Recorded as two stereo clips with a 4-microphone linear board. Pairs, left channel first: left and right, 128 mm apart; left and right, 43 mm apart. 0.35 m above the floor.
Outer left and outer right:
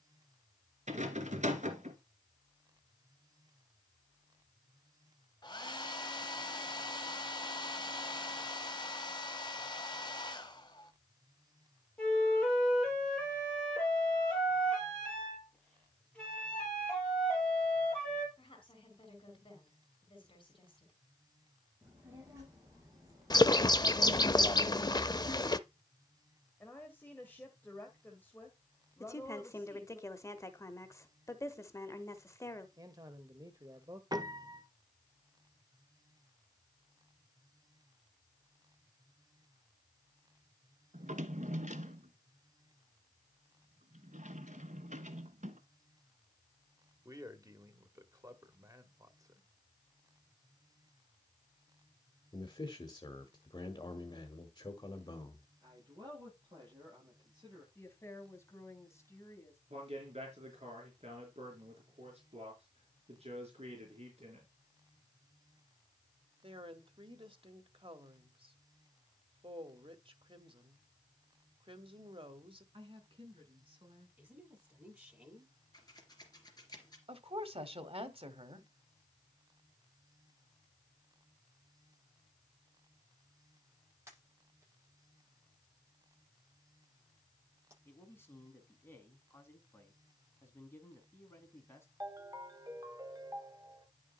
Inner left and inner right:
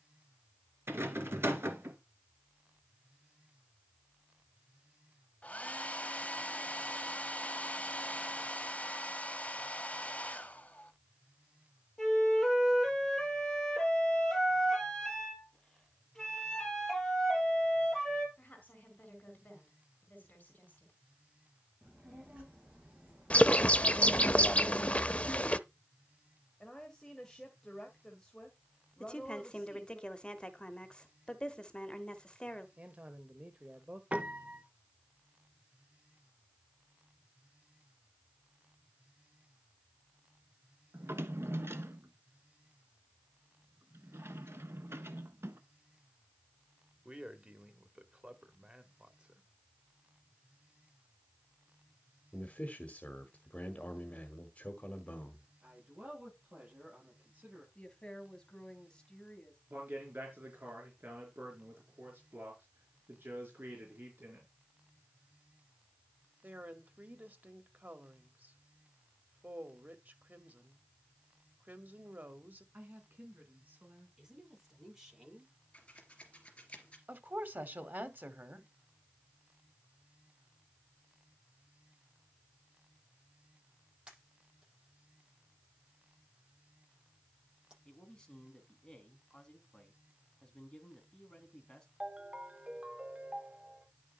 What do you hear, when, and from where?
0.9 s a rattle: 70° right (ahead or behind), 1.9 m
5.4 s a hair dryer: 35° left (ahead or behind), 1.3 m
12.0 s a flute: 5° left (ahead or behind), 4.5 m
18.4 s a woman speaking: 40° left (ahead or behind), 4 m
21.8 s a child speaking: 25° right (ahead or behind), 5.5 m
23.3 s a bird: 30° left (ahead or behind), 0.7 m
26.6 s a woman speaking: 15° left (ahead or behind), 1.9 m
29.0 s a woman speaking: 25° left (ahead or behind), 1.2 m
32.8 s a man speaking: 30° right (ahead or behind), 1.0 m
34.1 s a piano: 30° right (ahead or behind), 1.3 m
40.9 s a drawer: 75° right (ahead or behind), 0.9 m
47.0 s a man speaking: 25° right (ahead or behind), 1.6 m
52.3 s a man speaking: 35° left (ahead or behind), 1.5 m
55.6 s a man speaking: 35° right (ahead or behind), 8 m
57.8 s a woman speaking: 20° left (ahead or behind), 2.5 m
59.7 s a man speaking: 55° right (ahead or behind), 4.5 m
66.4 s a woman speaking: 45° right (ahead or behind), 1.8 m
72.7 s a woman speaking: 45° right (ahead or behind), 5 m
74.2 s a woman speaking: 10° right (ahead or behind), 8 m
75.7 s scissors: 30° left (ahead or behind), 3 m
77.1 s a woman speaking: 50° right (ahead or behind), 1.7 m
84.1 s a pop: 20° right (ahead or behind), 8.5 m
87.8 s a man speaking: 15° left (ahead or behind), 3 m
92.0 s a ringtone: 25° right (ahead or behind), 1.4 m